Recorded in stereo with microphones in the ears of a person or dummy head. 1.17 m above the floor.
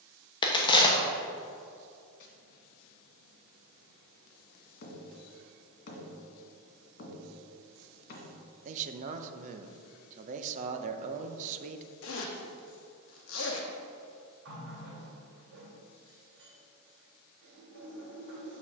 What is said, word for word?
They should not move till they saw their own sweet...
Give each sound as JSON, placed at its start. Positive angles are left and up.
{"t": 0.4, "sound": "a crack", "side_deg": 15, "distance_m": 0.8}
{"t": 2.2, "sound": "tapping", "side_deg": 55, "distance_m": 1.9}
{"t": 8.7, "sound": "a man speaking", "side_deg": -40, "distance_m": 0.6}
{"t": 12.0, "sound": "a zipper", "side_deg": 60, "distance_m": 0.8}
{"t": 14.4, "sound": "a running tap", "side_deg": -70, "distance_m": 2.5}